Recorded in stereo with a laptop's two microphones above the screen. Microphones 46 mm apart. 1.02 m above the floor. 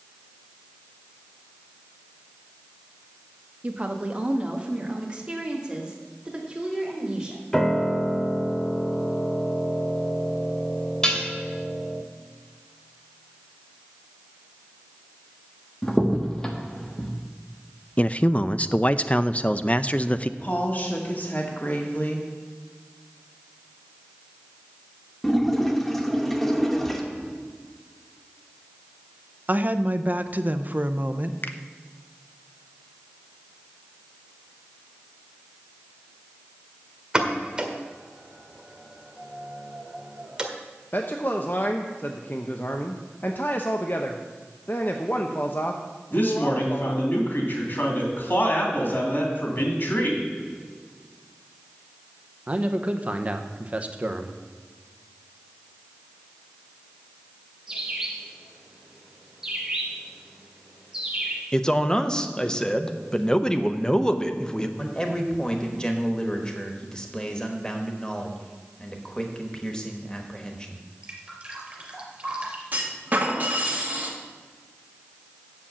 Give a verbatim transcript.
You probably all know from your own experiences the peculiar amnesia. In a few moments, the whites found themselves masters of the field. This morning found a new creature trying to claw apples out of that forbidden tree. I never could find out, confessed Durham. It's on us, I said, but nobody will know of it if we... On every point of general literature, he displays unbounded knowledge and a quick and piercing apprehension.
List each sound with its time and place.
3.6 s a woman speaking: 35° right (ahead or behind), 1.2 m; by 7.4 s 15° right (ahead or behind), 4.5 m
7.5 s a piano: 15° left (ahead or behind), 1.2 m
11.0 s dishes clattering: 20° left (ahead or behind), 2.5 m
15.8 s a crack: 15° left (ahead or behind), 1.4 m
18.0 s a man speaking: 30° left (ahead or behind), 0.5 m
20.4 s a woman speaking: 40° left (ahead or behind), 1.1 m
25.2 s a splash: 5° left (ahead or behind), 0.9 m
29.5 s a woman speaking: 40° right (ahead or behind), 0.6 m
31.4 s a finger snap: 50° left (ahead or behind), 0.6 m
37.1 s a pop: 20° right (ahead or behind), 1.6 m
40.9 s a man speaking: 45° left (ahead or behind), 0.7 m
46.1 s a man speaking: 55° left (ahead or behind), 2.5 m
52.5 s a man speaking: 30° right (ahead or behind), 0.7 m
57.7 s a bird: 10° right (ahead or behind), 3.5 m
61.5 s a man speaking: 15° left (ahead or behind), 0.6 m
64.8 s a man speaking: 20° left (ahead or behind), 1.1 m
71.0 s dripping: 20° right (ahead or behind), 4 m
72.7 s a clunk: 40° right (ahead or behind), 2 m